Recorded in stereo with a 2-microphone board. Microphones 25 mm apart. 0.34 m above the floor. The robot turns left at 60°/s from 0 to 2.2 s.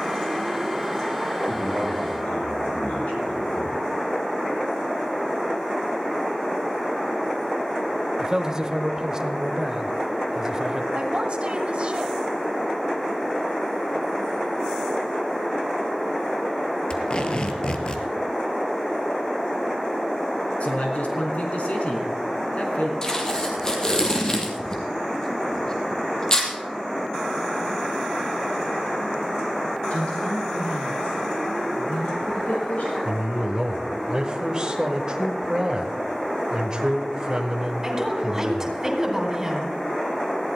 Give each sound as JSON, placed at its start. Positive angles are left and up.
{"t": 1.5, "sound": "a man speaking", "azimuth_deg": 120, "distance_m": 6.5}
{"t": 8.2, "sound": "a man speaking", "side_deg": -25, "distance_m": 0.9}
{"t": 10.9, "sound": "a woman speaking", "side_deg": -45, "distance_m": 2.0}
{"t": 16.9, "sound": "tape being pulled", "side_deg": 40, "distance_m": 1.4}
{"t": 20.6, "sound": "a man speaking", "side_deg": 65, "distance_m": 3.5}
{"t": 23.0, "sound": "tape being pulled", "side_deg": 25, "distance_m": 2.5}
{"t": 29.9, "sound": "a woman speaking", "side_deg": 75, "distance_m": 4.0}
{"t": 33.0, "sound": "a man speaking", "side_deg": -25, "distance_m": 1.4}
{"t": 37.8, "sound": "a woman speaking", "side_deg": -20, "distance_m": 3.5}